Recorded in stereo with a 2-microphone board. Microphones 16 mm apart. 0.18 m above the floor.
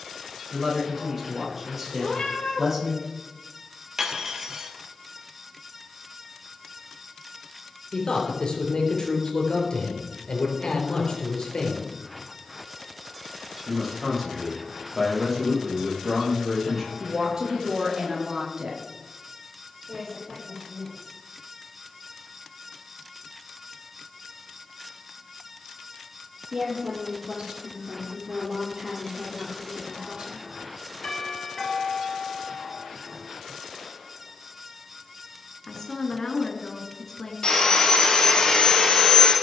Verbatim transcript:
love it, continue to watch. It's been blessed me. He thought that this would make the troops look up to him and would add much to his fame. You must concentrate by resolutely withdrawing your attention. He walked to the door and unlocked it. Where's the second? He has so many questions and for a long time said not to get help. I saw him an hour ago. It's like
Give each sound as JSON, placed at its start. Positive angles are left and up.
{"t": 0.5, "sound": "a man speaking", "side_deg": -15, "distance_m": 7.0}
{"t": 2.0, "sound": "a cat meowing", "side_deg": 75, "distance_m": 2.5}
{"t": 4.0, "sound": "cutlery clinking", "side_deg": -25, "distance_m": 2.5}
{"t": 7.9, "sound": "a man speaking", "side_deg": 65, "distance_m": 4.5}
{"t": 13.7, "sound": "a man speaking", "side_deg": -5, "distance_m": 6.5}
{"t": 17.0, "sound": "a woman speaking", "side_deg": -55, "distance_m": 3.5}
{"t": 19.9, "sound": "a woman speaking", "side_deg": 15, "distance_m": 7.5}
{"t": 26.5, "sound": "a woman speaking", "side_deg": -75, "distance_m": 4.0}
{"t": 31.0, "sound": "a doorbell", "side_deg": 40, "distance_m": 5.0}
{"t": 35.7, "sound": "a woman speaking", "side_deg": 35, "distance_m": 3.0}
{"t": 37.4, "sound": "sawing", "side_deg": 45, "distance_m": 4.0}